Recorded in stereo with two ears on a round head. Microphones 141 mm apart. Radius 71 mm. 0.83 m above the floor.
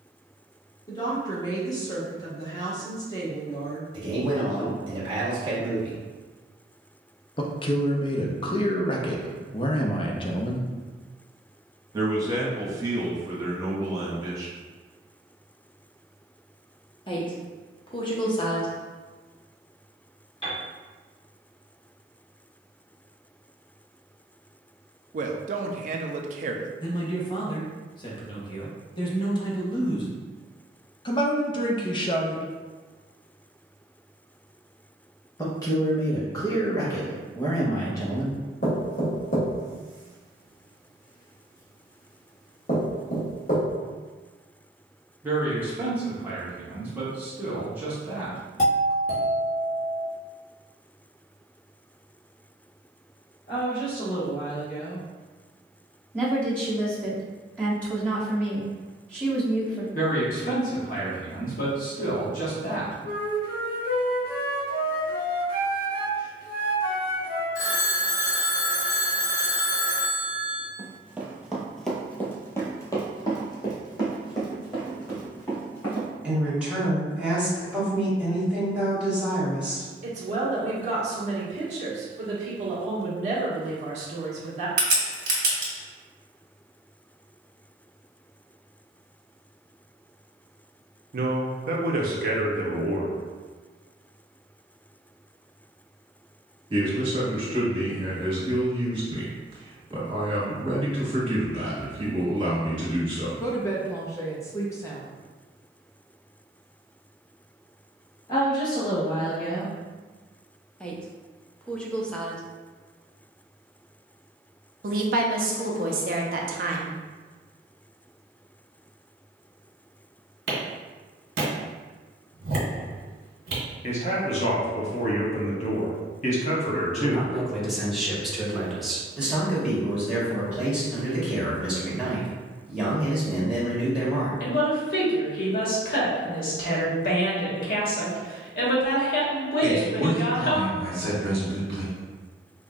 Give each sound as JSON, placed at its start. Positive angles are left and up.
{"t": 0.9, "sound": "a woman speaking", "side_deg": 25, "distance_m": 1.3}
{"t": 3.9, "sound": "a man speaking", "side_deg": -30, "distance_m": 1.4}
{"t": 7.4, "sound": "a man speaking", "side_deg": 35, "distance_m": 0.6}
{"t": 11.9, "sound": "a man speaking", "side_deg": -25, "distance_m": 1.1}
{"t": 17.1, "sound": "a woman speaking", "side_deg": 30, "distance_m": 0.8}
{"t": 20.4, "sound": "a piano", "side_deg": 35, "distance_m": 1.8}
{"t": 25.1, "sound": "a man speaking", "side_deg": -50, "distance_m": 0.5}
{"t": 26.8, "sound": "a man speaking", "side_deg": 30, "distance_m": 0.9}
{"t": 31.1, "sound": "a woman speaking", "side_deg": 30, "distance_m": 0.5}
{"t": 35.4, "sound": "a man speaking", "side_deg": 25, "distance_m": 0.9}
{"t": 38.6, "sound": "knocking", "side_deg": 50, "distance_m": 1.2}
{"t": 45.2, "sound": "a man speaking", "side_deg": -10, "distance_m": 1.4}
{"t": 48.6, "sound": "a doorbell", "side_deg": 50, "distance_m": 1.8}
{"t": 53.5, "sound": "a woman speaking", "side_deg": 50, "distance_m": 1.8}
{"t": 56.1, "sound": "a woman speaking", "side_deg": -10, "distance_m": 1.8}
{"t": 59.9, "sound": "a man speaking", "side_deg": 60, "distance_m": 1.3}
{"t": 63.0, "sound": "a flute", "side_deg": 70, "distance_m": 1.5}
{"t": 67.5, "sound": "a phone ringing", "side_deg": 20, "distance_m": 1.6}
{"t": 70.8, "sound": "running footsteps", "side_deg": -15, "distance_m": 1.1}
{"t": 76.2, "sound": "a woman speaking", "side_deg": -5, "distance_m": 1.5}
{"t": 80.0, "sound": "a woman speaking", "side_deg": -45, "distance_m": 1.4}
{"t": 84.8, "sound": "a crack", "side_deg": -65, "distance_m": 1.6}
{"t": 91.1, "sound": "a man speaking", "side_deg": -60, "distance_m": 0.8}
{"t": 96.7, "sound": "a man speaking", "side_deg": -35, "distance_m": 1.6}
{"t": 103.4, "sound": "a woman speaking", "side_deg": 20, "distance_m": 0.5}
{"t": 108.3, "sound": "a woman speaking", "side_deg": 25, "distance_m": 0.9}
{"t": 110.8, "sound": "a woman speaking", "side_deg": 5, "distance_m": 0.6}
{"t": 114.8, "sound": "a woman speaking", "side_deg": -60, "distance_m": 0.7}
{"t": 120.5, "sound": "a clap", "side_deg": -70, "distance_m": 1.7}
{"t": 123.8, "sound": "a man speaking", "side_deg": 45, "distance_m": 1.1}
{"t": 126.9, "sound": "a man speaking", "side_deg": 0, "distance_m": 1.0}
{"t": 129.2, "sound": "a man speaking", "side_deg": -5, "distance_m": 1.5}
{"t": 134.4, "sound": "a woman speaking", "side_deg": 65, "distance_m": 1.5}
{"t": 139.6, "sound": "a man speaking", "side_deg": -70, "distance_m": 1.6}